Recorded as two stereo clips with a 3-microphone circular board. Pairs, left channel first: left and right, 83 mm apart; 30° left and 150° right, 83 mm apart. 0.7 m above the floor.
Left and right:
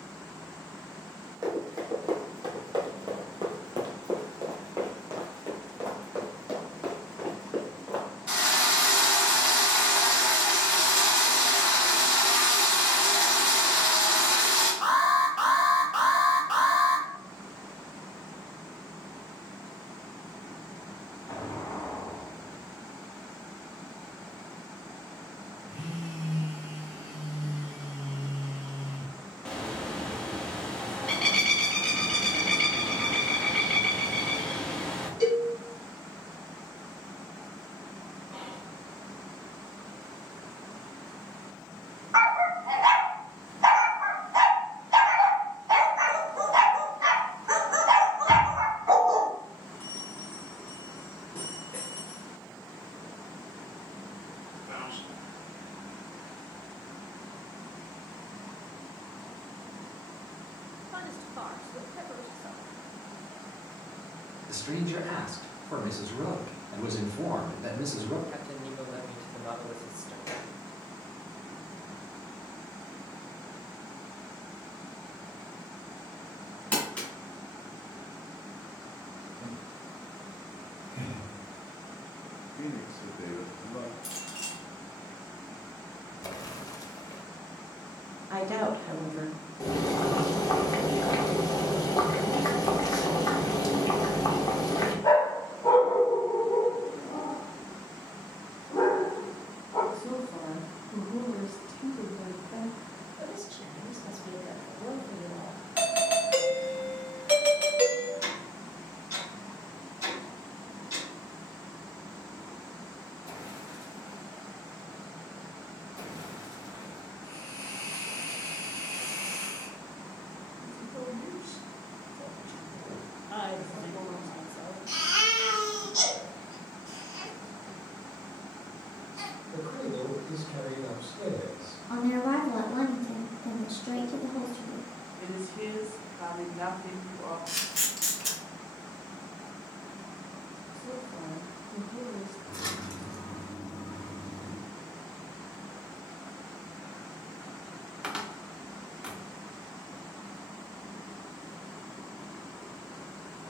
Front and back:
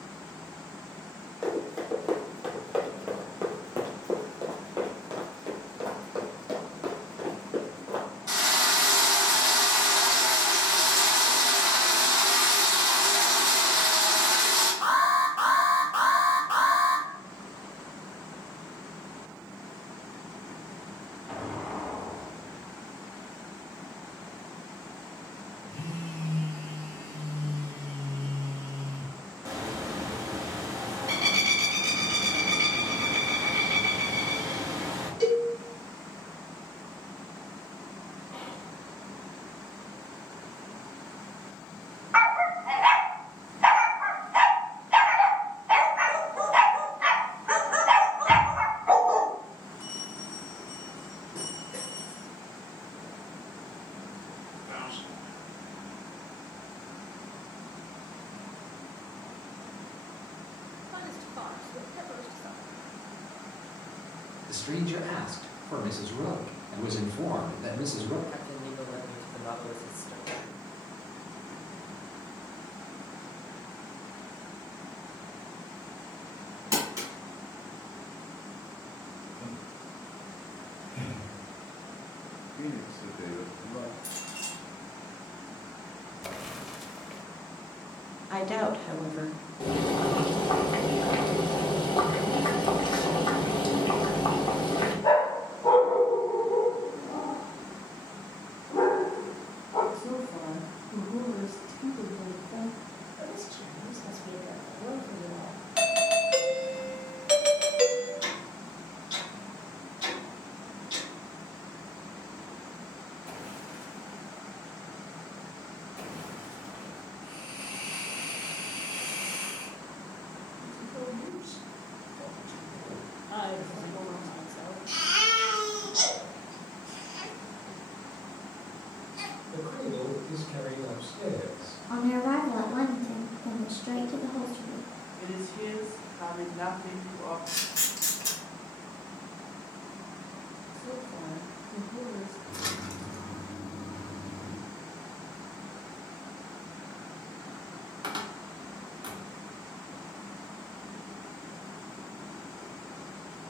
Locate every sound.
1.4 s running footsteps: 55° right, 1.8 m; by 8.1 s 175° right, 2.5 m
8.3 s a drill: 165° right, 2.0 m
14.8 s an alarm: 155° right, 1.5 m
21.3 s an explosion: 130° left, 0.9 m
25.7 s a phone buzzing: 25° right, 2 m
29.4 s a bird: 170° left, 0.8 m
35.2 s a cowbell: 130° right, 1.9 m
38.3 s whispering: 25° right, 0.6 m
42.1 s a dog barking: 80° right, 0.5 m
48.3 s a thud: 125° right, 2 m
49.8 s a bell: 160° left, 1.6 m
54.6 s a man speaking: 140° right, 2 m
60.9 s a woman speaking: 140° right, 0.6 m
64.5 s a man speaking: 140° right, 1.2 m
68.3 s a man speaking: 20° right, 0.7 m
70.3 s a gunshot: 45° left, 0.8 m
76.7 s crumpling: 165° left, 2 m
79.4 s laughter: 40° right, 2.0 m
82.6 s a man speaking: 60° left, 0.6 m
84.0 s a clink: straight behind, 2 m
86.2 s an explosion: 120° left, 0.6 m
88.3 s a woman speaking: 70° right, 0.7 m
89.6 s boiling: 50° left, 0.6 m
95.0 s a dog barking: 50° left, 0.8 m
99.9 s a woman speaking: 15° left, 1.2 m
103.2 s a woman speaking: 170° right, 2.5 m
105.8 s a doorbell: 100° right, 0.9 m
108.2 s ticking: 145° right, 2.5 m
113.2 s an explosion: 105° right, 1.4 m
117.2 s a hiss: 40° left, 1.5 m
120.6 s a man speaking: 125° right, 0.9 m
123.3 s a woman speaking: 30° left, 0.6 m
124.9 s a baby crying: 135° right, 2.5 m
129.5 s a man speaking: 120° right, 2.5 m
131.9 s a woman speaking: 75° left, 0.7 m
135.2 s a woman speaking: 35° right, 1.0 m
137.5 s a camera shutter: 5° right, 1.4 m
140.7 s a woman speaking: 10° right, 1.1 m
142.5 s a splash: 55° left, 1.1 m
148.0 s a cupboard door: 170° right, 0.6 m